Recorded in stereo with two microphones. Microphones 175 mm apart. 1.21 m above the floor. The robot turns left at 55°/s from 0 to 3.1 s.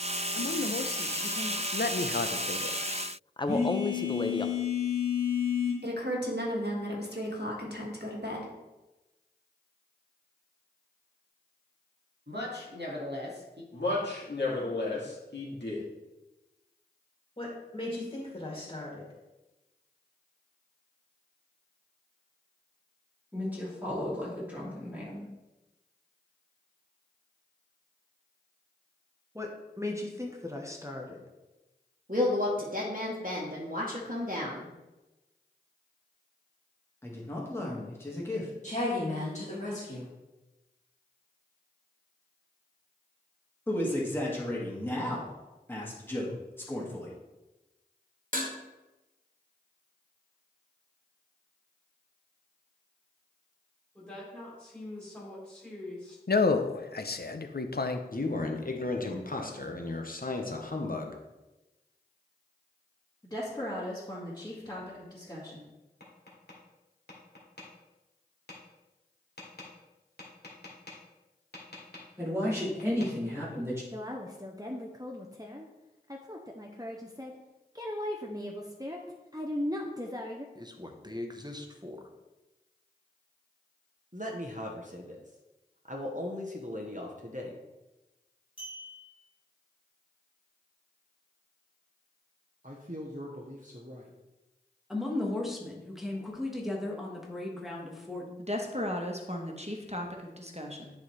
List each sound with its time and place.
0.3 s a woman speaking: 95° left, 0.5 m; by 1.6 s 25° left, 0.5 m
1.7 s a man speaking: 105° left, 0.6 m; by 4.5 s 25° left, 0.6 m
3.5 s a phone buzzing: 20° right (ahead or behind), 3.5 m
5.8 s a woman speaking: 75° right (ahead or behind), 1.5 m
12.3 s a man speaking: 80° right, 1.9 m
13.7 s a man speaking: 90° left, 2.5 m
17.4 s a woman speaking: 30° left (ahead or behind), 2.5 m
23.3 s a woman speaking: 10° right (ahead or behind), 2.5 m
29.4 s a woman speaking: 15° right (ahead or behind), 0.8 m
32.1 s a woman speaking: 50° right (ahead or behind), 1.0 m
37.0 s a woman speaking: 15° left (ahead or behind), 1.7 m
38.6 s a woman speaking: 45° left (ahead or behind), 2 m
43.7 s a man speaking: 10° left (ahead or behind), 1.6 m
48.3 s dishes clattering: 50° right (ahead or behind), 1.3 m
54.0 s a woman speaking: 5° left (ahead or behind), 3.5 m
56.3 s a man speaking: 65° left (ahead or behind), 0.6 m
58.1 s a man speaking: 55° left (ahead or behind), 1.0 m
63.2 s a woman speaking: 20° left (ahead or behind), 2 m
66.0 s tapping: 70° left (ahead or behind), 1.8 m
72.2 s a man speaking: 15° right (ahead or behind), 3.5 m
73.9 s a woman speaking: 20° right (ahead or behind), 0.6 m
80.5 s a man speaking: 25° right (ahead or behind), 0.8 m
84.1 s a man speaking: 50° right (ahead or behind), 0.8 m
88.6 s a clink: 30° right (ahead or behind), 4 m
92.6 s a man speaking: 50° right (ahead or behind), 0.8 m
94.9 s a woman speaking: centre (ahead or behind), 1.3 m
98.4 s a woman speaking: 40° right (ahead or behind), 0.9 m